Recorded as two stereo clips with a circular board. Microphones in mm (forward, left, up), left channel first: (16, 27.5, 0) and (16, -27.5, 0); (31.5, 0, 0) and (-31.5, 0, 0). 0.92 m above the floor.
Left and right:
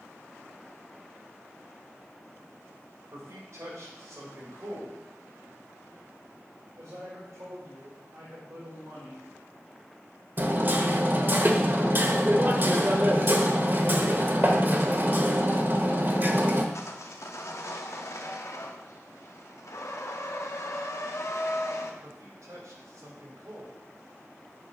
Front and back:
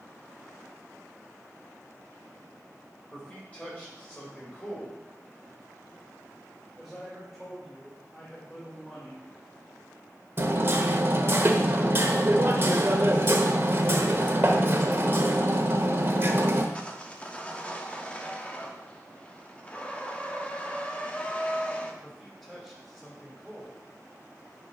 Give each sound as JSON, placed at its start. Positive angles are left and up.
{"t": 3.1, "sound": "a man speaking", "azimuth_deg": -65, "distance_m": 5.0}
{"t": 6.8, "sound": "a man speaking", "azimuth_deg": -75, "distance_m": 3.5}
{"t": 10.4, "sound": "hammering", "azimuth_deg": -130, "distance_m": 1.0}
{"t": 16.8, "sound": "sawing", "azimuth_deg": 70, "distance_m": 0.9}
{"t": 22.0, "sound": "a man speaking", "azimuth_deg": -85, "distance_m": 3.0}